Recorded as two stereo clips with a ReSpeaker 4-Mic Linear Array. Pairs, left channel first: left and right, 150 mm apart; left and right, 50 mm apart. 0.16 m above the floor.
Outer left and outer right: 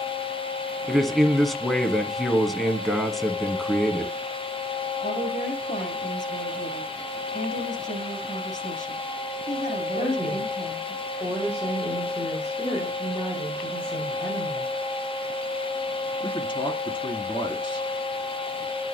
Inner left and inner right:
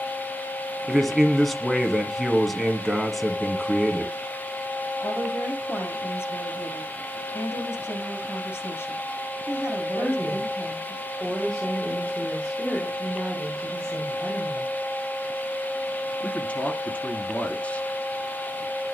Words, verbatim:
It is in this way that heroes and gods have been created. Although very quiet in his well-being and in his general conversation, he had a very good character. Boyish and immaterial spirit united in the same enemy. We could talk between bites.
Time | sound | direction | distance
0.9 | a man speaking | centre (ahead or behind) | 1.5 m
5.0 | a woman speaking | 65° left (ahead or behind) | 3.5 m
9.9 | a woman speaking | 15° left (ahead or behind) | 6 m
16.2 | a man speaking | 35° left (ahead or behind) | 1.4 m